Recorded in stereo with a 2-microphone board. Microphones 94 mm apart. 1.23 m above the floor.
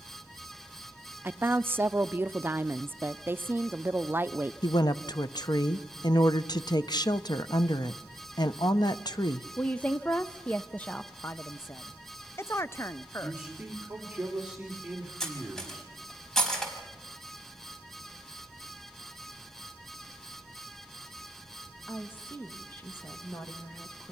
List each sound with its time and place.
1.2 s a woman speaking: 25° right (ahead or behind), 0.5 m
4.6 s a woman speaking: 55° left (ahead or behind), 0.9 m
9.6 s a woman speaking: 15° left (ahead or behind), 0.6 m
11.2 s a woman speaking: 30° left (ahead or behind), 0.5 m
13.2 s a man speaking: 10° right (ahead or behind), 3.5 m
15.2 s cutlery clinking: 5° left (ahead or behind), 4.5 m
21.9 s a woman speaking: 25° left (ahead or behind), 2 m